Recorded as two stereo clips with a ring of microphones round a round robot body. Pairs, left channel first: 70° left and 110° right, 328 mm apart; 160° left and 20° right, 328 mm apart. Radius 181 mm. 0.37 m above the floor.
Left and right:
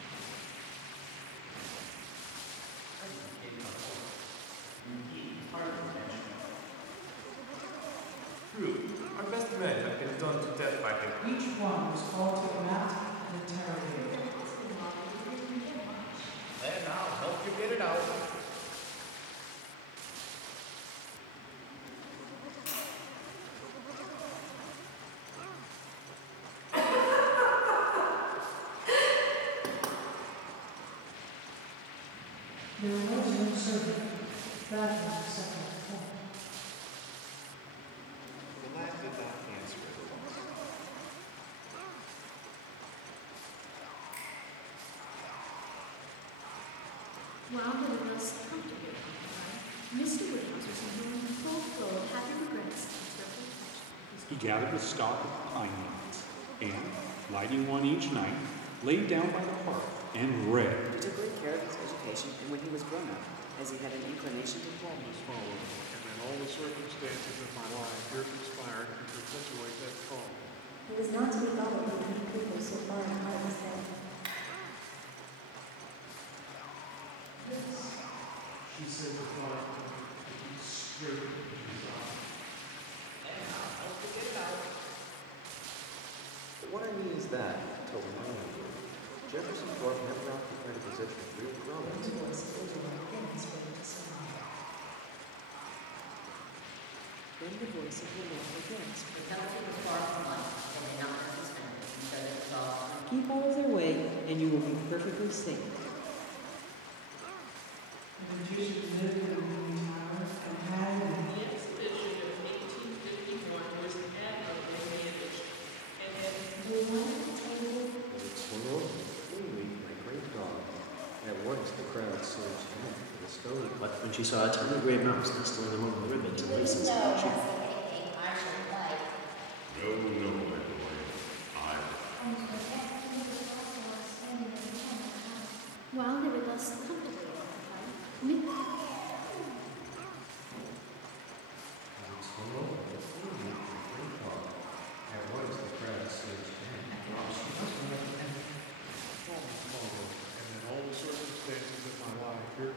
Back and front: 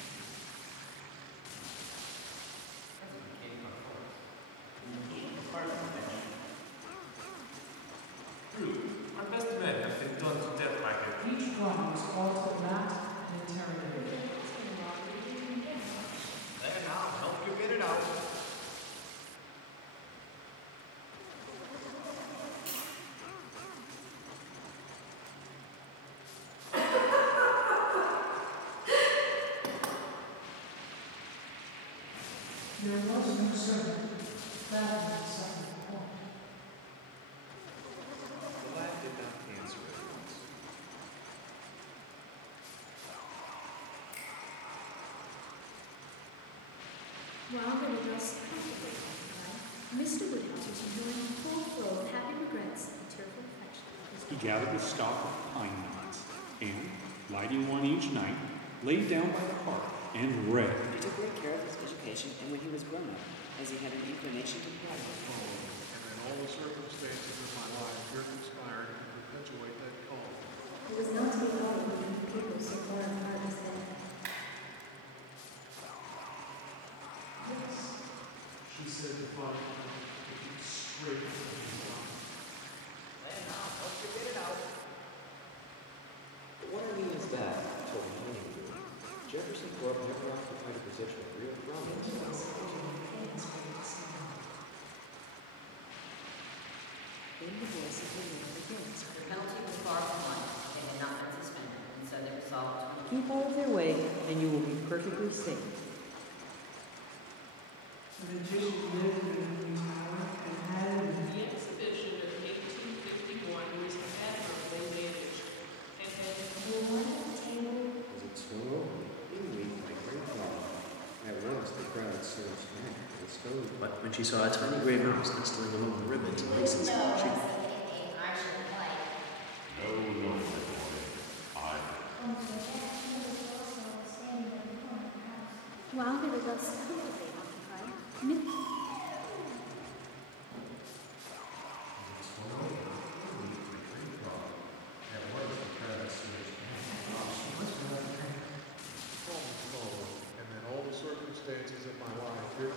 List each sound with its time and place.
3.0 s a man speaking: 15° right, 2.5 m
4.8 s a man speaking: 65° left, 2.5 m
8.5 s a man speaking: 170° left, 1.5 m
11.2 s a woman speaking: 40° right, 3 m
13.9 s a woman speaking: 50° left, 2.5 m
16.6 s a man speaking: 150° left, 1.5 m
22.6 s a dropped coin: 50° left, 1.4 m
26.7 s a giggle: 30° left, 3.5 m
29.6 s knocking: 35° right, 1.3 m
32.8 s a woman speaking: 155° left, 2.5 m
38.6 s a man speaking: 20° left, 1.1 m
44.1 s a finger snap: 115° left, 3 m
47.5 s a woman speaking: 105° left, 1.2 m
54.3 s a man speaking: 65° right, 0.8 m
60.9 s a man speaking: straight behind, 0.8 m
64.8 s a man speaking: 25° right, 1.1 m
70.9 s a woman speaking: 175° left, 1.3 m
74.2 s a clap: 40° right, 2.5 m
77.4 s a woman speaking: 130° left, 2.5 m
83.2 s a man speaking: 140° right, 1.3 m
86.6 s a man speaking: 175° right, 1.1 m
91.8 s a woman speaking: 30° right, 2.5 m
97.4 s a woman speaking: 135° left, 0.9 m
99.1 s a woman speaking: 120° left, 1.9 m
103.1 s a woman speaking: 55° left, 0.8 m
108.2 s a woman speaking: 100° left, 4 m
111.3 s a woman speaking: 115° left, 1.8 m
116.6 s a woman speaking: 120° left, 2.5 m
118.1 s a man speaking: 50° right, 1.1 m
123.8 s a man speaking: 125° left, 1.1 m
126.3 s a woman speaking: 35° right, 3 m
129.7 s a man speaking: 80° right, 1.6 m
132.2 s a woman speaking: 60° left, 2 m
135.9 s a woman speaking: 125° right, 0.9 m
138.5 s crushing: 15° right, 1.3 m
142.0 s a man speaking: 165° left, 1.6 m
146.9 s a man speaking: 20° left, 2 m
149.3 s a man speaking: 85° right, 1.2 m